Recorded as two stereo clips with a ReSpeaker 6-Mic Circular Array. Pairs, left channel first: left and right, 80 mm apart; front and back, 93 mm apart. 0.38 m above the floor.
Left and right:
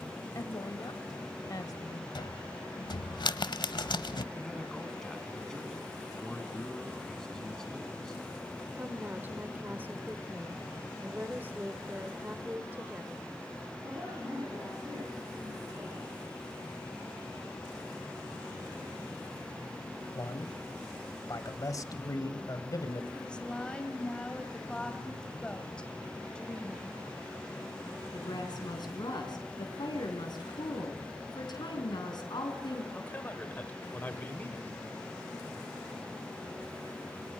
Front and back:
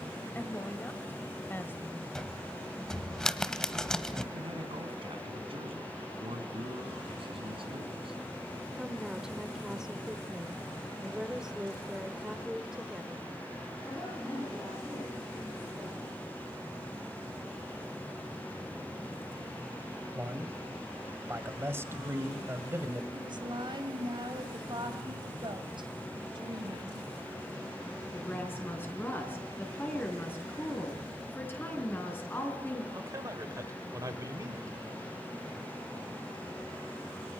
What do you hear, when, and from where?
0.3 s a woman speaking: 65° left, 1.4 m
2.1 s a cupboard door: 80° left, 1.0 m
4.3 s a man speaking: 170° left, 3.5 m
8.8 s a woman speaking: 105° right, 1.0 m
13.8 s a woman speaking: 55° right, 8.5 m
20.1 s a man speaking: 120° left, 1.7 m
23.1 s a woman speaking: 165° left, 2.5 m
28.1 s a woman speaking: 65° left, 4.5 m
32.9 s a man speaking: 145° left, 1.3 m